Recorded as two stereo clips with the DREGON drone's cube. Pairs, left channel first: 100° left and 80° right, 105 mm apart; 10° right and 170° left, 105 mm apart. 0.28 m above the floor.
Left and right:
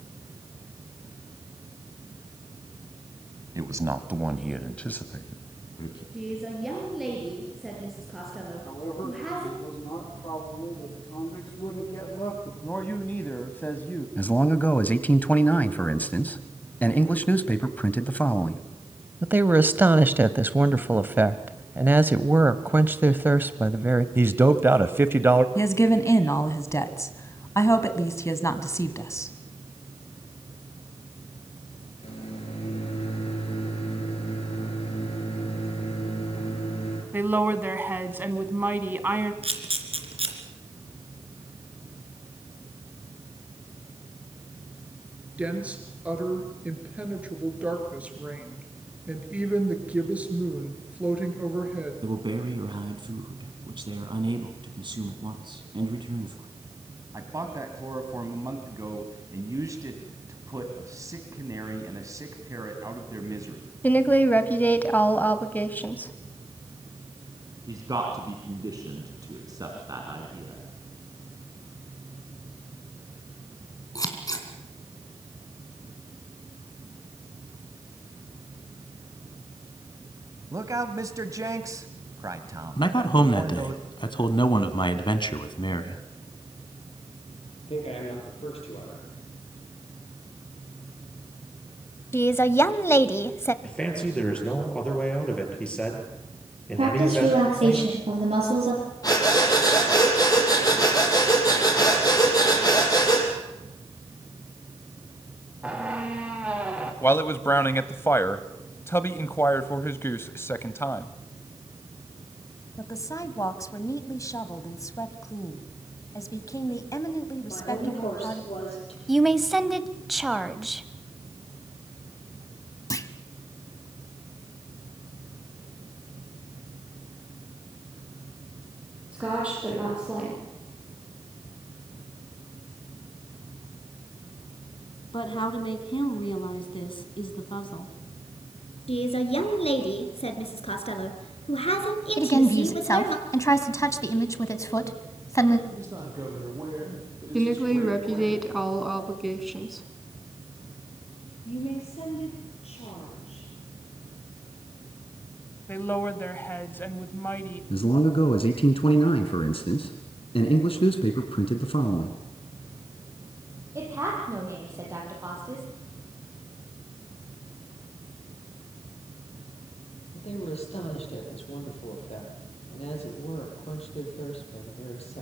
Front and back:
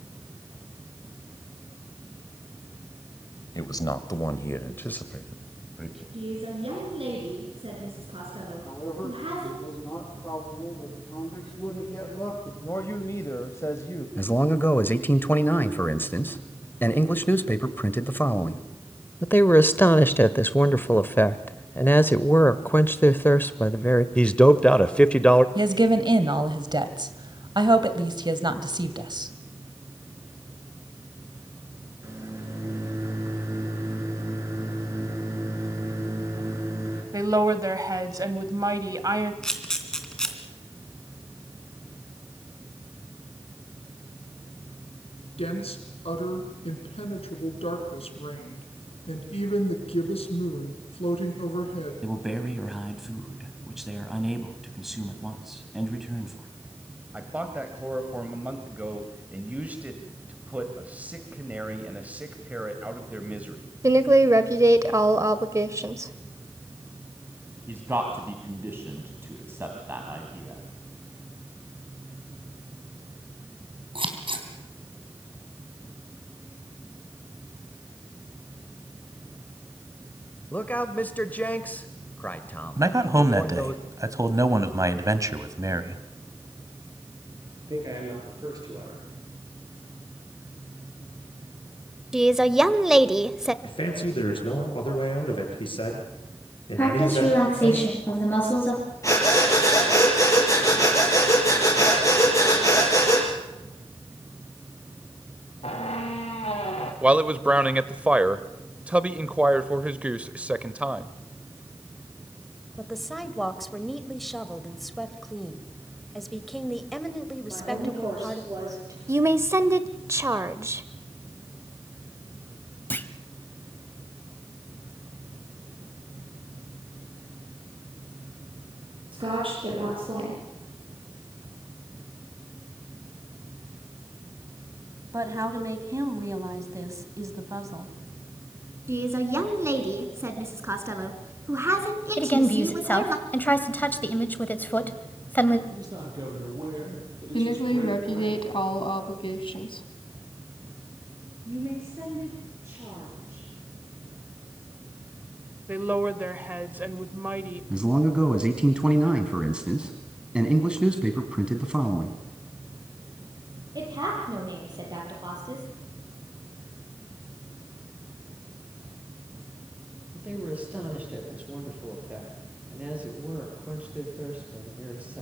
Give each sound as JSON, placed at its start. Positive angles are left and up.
{"t": 3.5, "sound": "a man speaking", "azimuth_deg": -45, "distance_m": 1.7}
{"t": 6.1, "sound": "a woman speaking", "azimuth_deg": -165, "distance_m": 5.0}
{"t": 8.6, "sound": "a man speaking", "azimuth_deg": 65, "distance_m": 7.0}
{"t": 12.6, "sound": "a man speaking", "azimuth_deg": 35, "distance_m": 1.3}
{"t": 14.2, "sound": "a man speaking", "azimuth_deg": 40, "distance_m": 1.3}
{"t": 19.2, "sound": "a woman speaking", "azimuth_deg": -45, "distance_m": 1.0}
{"t": 24.1, "sound": "a man speaking", "azimuth_deg": -70, "distance_m": 0.9}
{"t": 25.6, "sound": "a woman speaking", "azimuth_deg": 150, "distance_m": 1.8}
{"t": 32.0, "sound": "a microwave", "azimuth_deg": 110, "distance_m": 4.0}
{"t": 37.1, "sound": "a woman speaking", "azimuth_deg": -145, "distance_m": 1.7}
{"t": 39.4, "sound": "a camera shutter", "azimuth_deg": -95, "distance_m": 3.0}
{"t": 45.4, "sound": "a woman speaking", "azimuth_deg": 0, "distance_m": 4.5}
{"t": 52.0, "sound": "a man speaking", "azimuth_deg": -105, "distance_m": 2.0}
{"t": 57.1, "sound": "a man speaking", "azimuth_deg": -120, "distance_m": 2.0}
{"t": 63.8, "sound": "a woman speaking", "azimuth_deg": 155, "distance_m": 1.5}
{"t": 67.7, "sound": "a man speaking", "azimuth_deg": -125, "distance_m": 2.5}
{"t": 74.0, "sound": "scissors", "azimuth_deg": 150, "distance_m": 3.0}
{"t": 80.5, "sound": "a man speaking", "azimuth_deg": -75, "distance_m": 1.2}
{"t": 82.8, "sound": "a man speaking", "azimuth_deg": 120, "distance_m": 1.8}
{"t": 87.7, "sound": "a man speaking", "azimuth_deg": 115, "distance_m": 5.5}
{"t": 92.1, "sound": "a woman speaking", "azimuth_deg": 90, "distance_m": 0.9}
{"t": 93.6, "sound": "a man speaking", "azimuth_deg": 20, "distance_m": 6.0}
{"t": 96.8, "sound": "a woman speaking", "azimuth_deg": -80, "distance_m": 6.5}
{"t": 99.0, "sound": "breathing", "azimuth_deg": 50, "distance_m": 5.5}
{"t": 105.6, "sound": "a squeak", "azimuth_deg": 0, "distance_m": 5.0}
{"t": 107.0, "sound": "a man speaking", "azimuth_deg": 105, "distance_m": 1.0}
{"t": 112.8, "sound": "a woman speaking", "azimuth_deg": 75, "distance_m": 1.5}
{"t": 117.5, "sound": "a woman speaking", "azimuth_deg": 110, "distance_m": 9.5}
{"t": 119.1, "sound": "a woman speaking", "azimuth_deg": -165, "distance_m": 1.0}
{"t": 122.9, "sound": "a clunk", "azimuth_deg": 55, "distance_m": 1.0}
{"t": 129.1, "sound": "a woman speaking", "azimuth_deg": -160, "distance_m": 9.0}
{"t": 135.1, "sound": "a woman speaking", "azimuth_deg": 115, "distance_m": 2.5}
{"t": 138.9, "sound": "a woman speaking", "azimuth_deg": 105, "distance_m": 3.0}
{"t": 142.2, "sound": "a woman speaking", "azimuth_deg": 55, "distance_m": 1.9}
{"t": 145.7, "sound": "a man speaking", "azimuth_deg": -140, "distance_m": 9.5}
{"t": 147.3, "sound": "a woman speaking", "azimuth_deg": 10, "distance_m": 2.5}
{"t": 151.4, "sound": "a woman speaking", "azimuth_deg": 105, "distance_m": 4.5}
{"t": 155.7, "sound": "a woman speaking", "azimuth_deg": 125, "distance_m": 1.2}
{"t": 157.7, "sound": "a man speaking", "azimuth_deg": 90, "distance_m": 2.0}
{"t": 163.8, "sound": "a woman speaking", "azimuth_deg": -140, "distance_m": 8.5}
{"t": 170.1, "sound": "a woman speaking", "azimuth_deg": 95, "distance_m": 6.5}